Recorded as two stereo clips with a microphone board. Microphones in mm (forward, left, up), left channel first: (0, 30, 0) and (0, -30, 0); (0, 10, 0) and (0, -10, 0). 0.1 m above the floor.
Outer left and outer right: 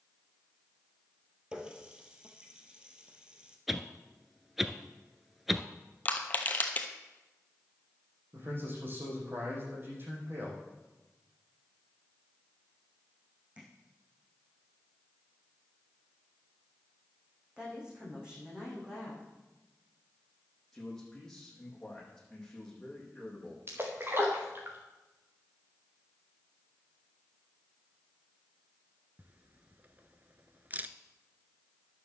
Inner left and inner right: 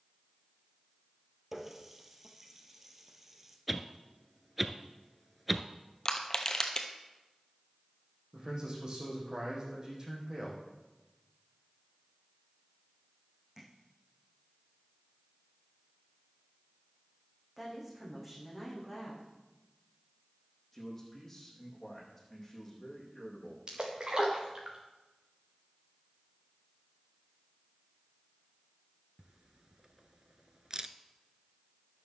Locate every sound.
1.5 s a running tap: 15° right (ahead or behind), 1.7 m
3.7 s a whoosh: 5° right (ahead or behind), 0.7 m
6.0 s crushing: 25° left (ahead or behind), 1.4 m
8.3 s a man speaking: 35° right (ahead or behind), 5.5 m
13.6 s tapping: 20° right (ahead or behind), 6 m
17.6 s a woman speaking: 10° right (ahead or behind), 6 m
20.7 s a man speaking: 10° left (ahead or behind), 5 m
23.7 s a splash: 40° right (ahead or behind), 3 m
29.2 s a camera shutter: 30° right (ahead or behind), 0.6 m